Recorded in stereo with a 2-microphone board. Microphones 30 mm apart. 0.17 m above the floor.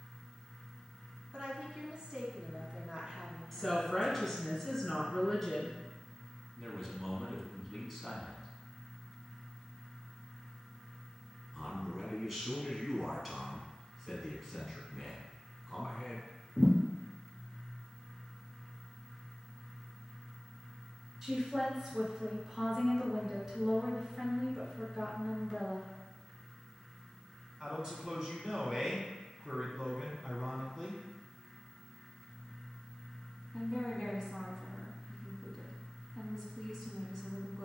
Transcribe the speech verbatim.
But I think you're mistaken about their not having self-righteousness is not religion. There was a moment of complete silence. I'm ready as soon as you are, Tom, said the eccentric man. Come ahead. She fled swiftly, pausing at the window to lower the friendly but forgotten umbrella. I don't suppose you know, eh? Queried Logan, ironically. I'm very, very sorry for her, he concluded, and was pleased to notice a little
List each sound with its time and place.
1.3 s a woman speaking: 30° right (ahead or behind), 1.1 m
3.5 s a woman speaking: 10° left (ahead or behind), 1.4 m
6.6 s a man speaking: centre (ahead or behind), 1.2 m
11.5 s a man speaking: 5° right (ahead or behind), 1.7 m
16.6 s a thud: 80° right, 1.7 m
21.2 s a woman speaking: 15° right (ahead or behind), 2 m
27.6 s a man speaking: 20° right (ahead or behind), 1.4 m
33.5 s a woman speaking: 10° right (ahead or behind), 1.2 m